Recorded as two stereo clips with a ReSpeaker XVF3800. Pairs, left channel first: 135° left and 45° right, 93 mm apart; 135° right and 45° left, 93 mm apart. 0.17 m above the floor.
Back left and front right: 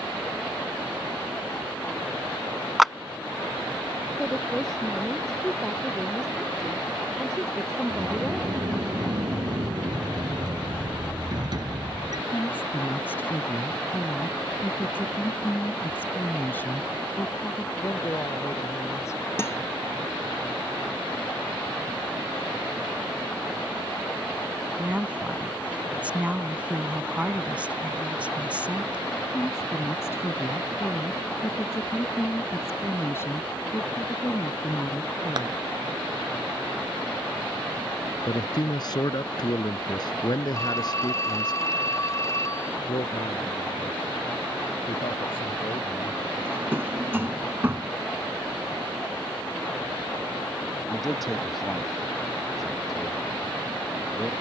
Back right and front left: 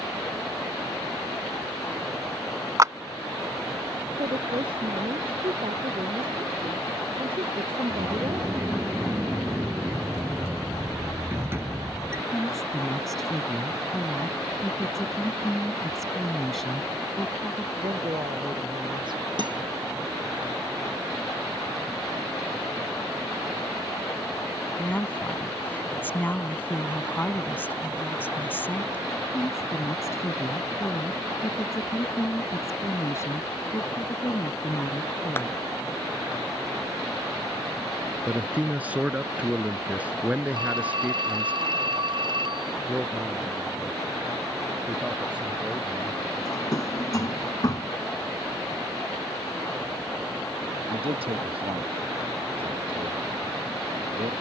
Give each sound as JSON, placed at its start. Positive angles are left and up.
{"t": 2.8, "sound": "a clap", "azimuth_deg": 45}
{"t": 4.2, "sound": "a woman speaking", "azimuth_deg": 50}
{"t": 7.9, "sound": "a sliding door", "azimuth_deg": -15}
{"t": 12.3, "sound": "a woman speaking", "azimuth_deg": 140}
{"t": 17.8, "sound": "a man speaking", "azimuth_deg": 75}
{"t": 19.4, "sound": "a guitar", "azimuth_deg": 75}
{"t": 24.8, "sound": "a woman speaking", "azimuth_deg": -100}
{"t": 29.3, "sound": "a woman speaking", "azimuth_deg": -175}
{"t": 35.4, "sound": "a clap", "azimuth_deg": -75}
{"t": 38.3, "sound": "a man speaking", "azimuth_deg": 115}
{"t": 40.5, "sound": "a phone ringing", "azimuth_deg": 75}
{"t": 42.9, "sound": "a man speaking", "azimuth_deg": 120}
{"t": 46.4, "sound": "a drawer", "azimuth_deg": -105}
{"t": 50.9, "sound": "a man speaking", "azimuth_deg": 45}